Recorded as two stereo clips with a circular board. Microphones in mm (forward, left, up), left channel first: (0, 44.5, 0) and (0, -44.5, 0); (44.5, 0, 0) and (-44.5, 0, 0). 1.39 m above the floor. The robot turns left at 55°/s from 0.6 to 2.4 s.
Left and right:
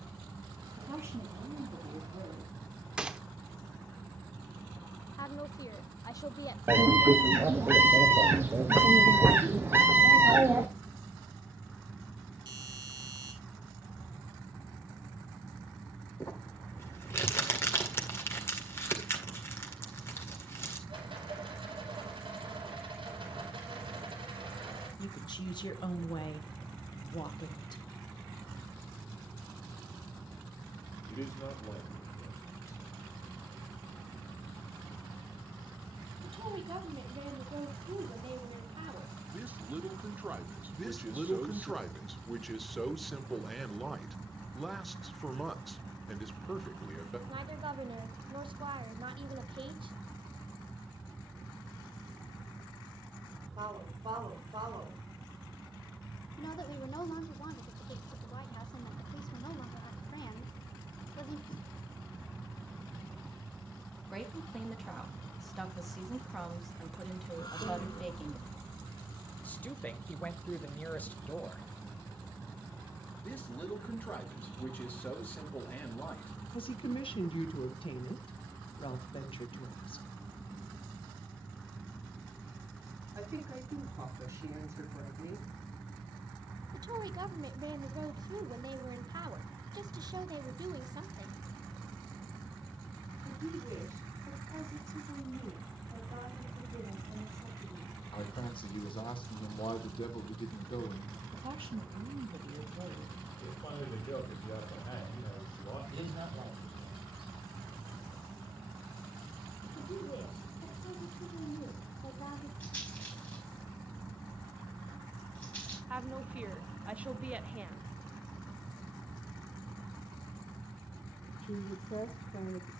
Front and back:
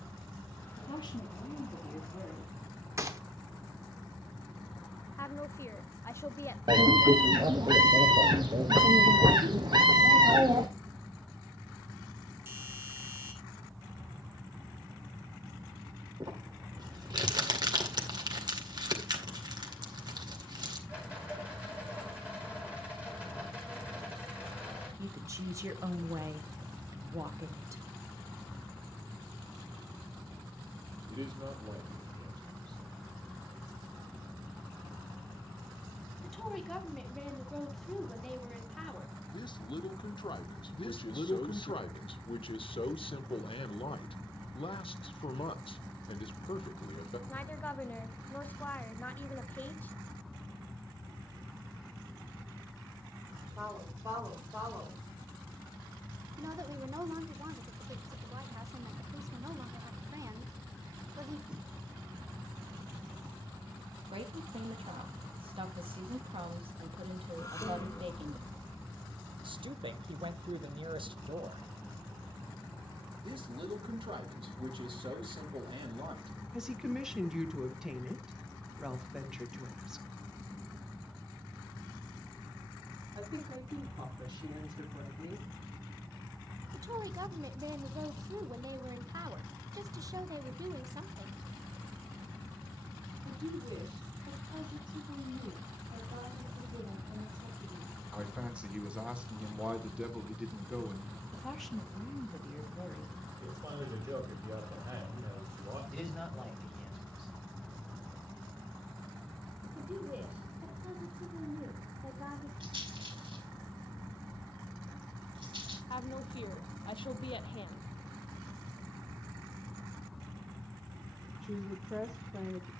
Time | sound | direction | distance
0.8 | a woman speaking | 15° right | 3 m
3.0 | a gunshot | 165° right | 1.1 m
5.2 | a woman speaking | 50° left | 0.5 m
6.7 | a scream | 150° right | 0.8 m
12.4 | a doorbell | 120° right | 3 m
16.2 | crumpling | 150° left | 1.9 m
20.9 | a rattle | 105° right | 5.5 m
25.0 | a woman speaking | 125° left | 1.5 m
31.1 | a man speaking | 145° left | 2.5 m
36.2 | a woman speaking | 90° right | 2.5 m
39.3 | a man speaking | 20° right | 1.0 m
40.7 | a man speaking | straight ahead | 1.0 m
47.3 | a woman speaking | 70° right | 0.9 m
53.6 | a woman speaking | 120° right | 4.5 m
56.4 | a woman speaking | 130° left | 0.9 m
61.5 | a whoosh | 100° left | 2.5 m
64.1 | a woman speaking | straight behind | 1.9 m
67.4 | dishes clattering | 55° left | 2.5 m
69.4 | a man speaking | 160° left | 0.9 m
73.2 | a man speaking | 160° left | 3.5 m
76.5 | a woman speaking | 95° left | 1.4 m
83.1 | a woman speaking | 150° right | 10 m
86.7 | a woman speaking | 130° right | 0.7 m
93.2 | a woman speaking | 145° right | 7.5 m
98.1 | a man speaking | 105° left | 1.4 m
101.3 | a woman speaking | 90° right | 1.6 m
103.4 | a man speaking | 125° left | 2.5 m
105.9 | a man speaking | 95° right | 5.5 m
109.8 | a woman speaking | 115° left | 2 m
112.6 | a rattle | 160° left | 4.5 m
115.9 | a woman speaking | 15° right | 0.5 m
121.4 | a woman speaking | 95° left | 0.8 m